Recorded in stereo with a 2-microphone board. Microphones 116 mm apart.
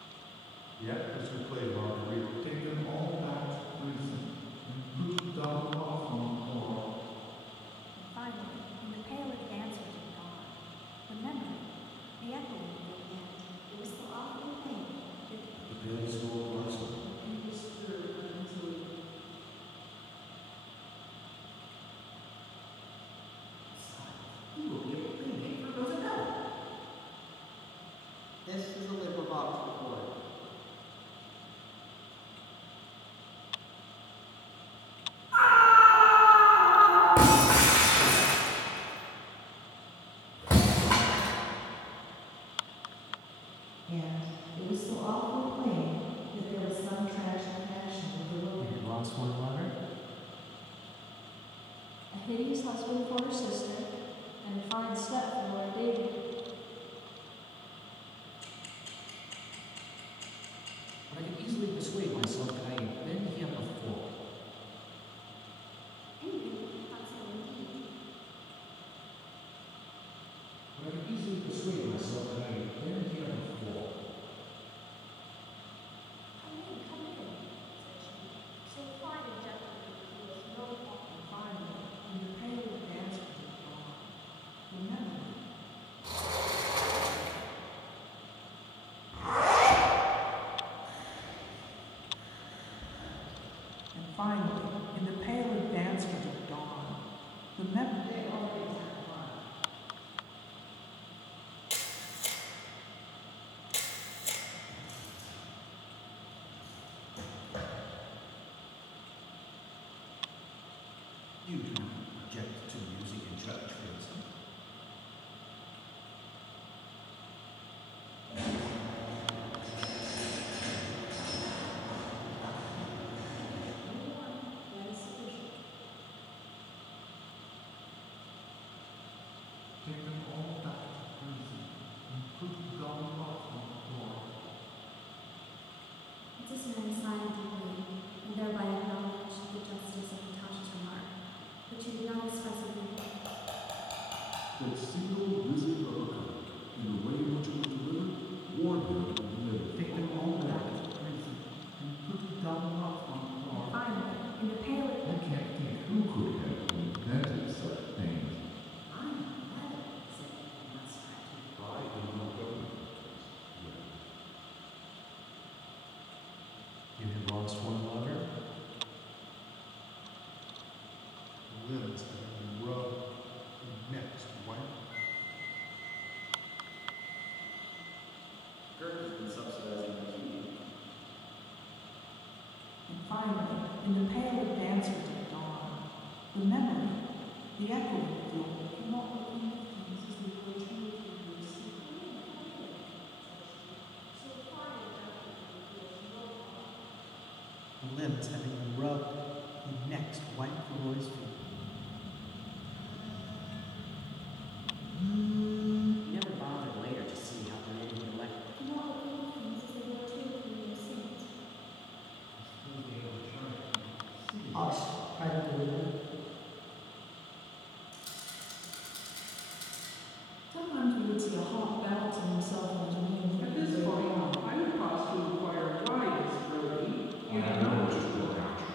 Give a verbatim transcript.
Yeah, Mister Playhard, we will take them all back to prison and put them off on the floor. Finally, when the pale advancers were gone, remembering the echoing again, it was so awfully plain that the pale soul was and was stirred uneasily. He will be able to make for Roosevelt. This is a liberal box report. And it was so awfully plain that there was some tragic connection with the woman. You lost one lover? A hideous husband for her sister, and a fine step for Lord David. But I can easily persuade myself that I have been here before. Anyway, I thought so indeed. But I can easily persuade myself that I have been here before. Come in, come in, said she. So fine and gentle that he was no walking finally, and the pale danced with the dawn. Remember. And finally, in the pale advancement of dawn, the memory they always had fun. You do not object to music in church, Vincent? Take them all back to prison and put them off on the floor. Participants sighed deeply, and thereby acknowledged the justice of Natasha's remark, but she did not express it in that single wizard of a comic, in the way in which it was delivered, warned him of the delay. Take them all back to prison and put them off on the floor. Finally, in the pale I can't think who could have invented such things. You had lost one lover? Limbs that have been rubbed and necks white. Kirk has been subsidizing the key. And finally, in the pale advancement of dawn, the memory, the echo of the old, cannot look into things as they were treated in the secret. The limbs having been rubbed and next white for Roy's feet. He never bothered later to see how the lady would elect. And all the little things as they were treated in their sins. Us, I don't believe it. Sometimes we would see a hawk balancing himself on the wing. At this point, I would possibly require why is Brody. You know.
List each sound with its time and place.
0.8 s a man speaking: 15° left (ahead or behind), 1.7 m; by 2.3 s 20° right (ahead or behind), 2.0 m
2.4 s a man speaking: 55° left (ahead or behind), 3 m
8.0 s a woman speaking: 15° left (ahead or behind), 1.0 m
13.1 s a woman speaking: 5° left (ahead or behind), 1.9 m
15.6 s a man speaking: 15° left (ahead or behind), 2.0 m
17.0 s a woman speaking: 35° left (ahead or behind), 2.0 m
23.7 s a man speaking: 15° right (ahead or behind), 2 m
28.5 s a man speaking: 35° left (ahead or behind), 1.3 m
35.3 s a scream: 20° left (ahead or behind), 1.6 m
37.2 s breaking glass: 20° left (ahead or behind), 2 m
43.9 s a woman speaking: 10° right (ahead or behind), 1.8 m
48.6 s a man speaking: 25° right (ahead or behind), 1.2 m
52.1 s a woman speaking: 45° left (ahead or behind), 1.5 m
58.4 s ticking: 25° left (ahead or behind), 1.4 m
61.1 s a man speaking: 5° right (ahead or behind), 1.4 m
66.2 s a woman speaking: 10° left (ahead or behind), 1.9 m
70.8 s a man speaking: 10° right (ahead or behind), 2.0 m
76.4 s a woman speaking: 10° right (ahead or behind), 1.3 m
81.1 s a woman speaking: 35° left (ahead or behind), 1.7 m
86.0 s a sliding door: 40° right (ahead or behind), 0.6 m
89.1 s a zipper: centre (ahead or behind), 2 m
90.8 s whispering: 35° left (ahead or behind), 2.5 m
94.0 s a woman speaking: 20° left (ahead or behind), 1.1 m
98.0 s a man speaking: 50° left (ahead or behind), 1.5 m
101.7 s a camera shutter: 65° left (ahead or behind), 0.9 m
104.7 s a drawer: 65° left (ahead or behind), 2.5 m
111.5 s a man speaking: 10° left (ahead or behind), 1.3 m
118.3 s a squeak: 30° left (ahead or behind), 3 m
123.8 s a woman speaking: 15° left (ahead or behind), 2 m
129.8 s a man speaking: 15° right (ahead or behind), 2.5 m
136.4 s a woman speaking: 15° right (ahead or behind), 2.0 m
143.0 s cutlery clinking: 45° left (ahead or behind), 2.5 m
144.6 s a man speaking: 40° left (ahead or behind), 1.6 m
149.8 s a man speaking: 15° right (ahead or behind), 1.8 m
153.5 s a woman speaking: 5° right (ahead or behind), 1.9 m
155.1 s a man speaking: 20° right (ahead or behind), 1.6 m
158.9 s a woman speaking: 20° left (ahead or behind), 1.7 m
161.6 s a man speaking: 25° left (ahead or behind), 2 m
167.0 s a man speaking: 5° right (ahead or behind), 1.1 m
171.5 s a man speaking: 10° left (ahead or behind), 1.1 m
174.9 s a flute: 5° left (ahead or behind), 0.9 m
178.7 s a man speaking: 5° left (ahead or behind), 2.5 m
182.9 s a woman speaking: 35° left (ahead or behind), 1.5 m
188.6 s a woman speaking: 35° left (ahead or behind), 2 m
191.8 s a woman speaking: 25° left (ahead or behind), 1.8 m
197.8 s a man speaking: 5° left (ahead or behind), 1.0 m
201.4 s a phone buzzing: 65° left (ahead or behind), 0.7 m
206.1 s a man speaking: centre (ahead or behind), 1.0 m
208.5 s a woman speaking: 30° left (ahead or behind), 3 m
212.4 s a man speaking: 45° left (ahead or behind), 2.5 m
214.5 s a man speaking: 5° right (ahead or behind), 1.5 m
217.9 s a rattle: 45° left (ahead or behind), 1.6 m
220.5 s a woman speaking: 55° left (ahead or behind), 2.0 m
223.4 s a woman speaking: 20° left (ahead or behind), 1.2 m
227.3 s a man speaking: 65° left (ahead or behind), 3 m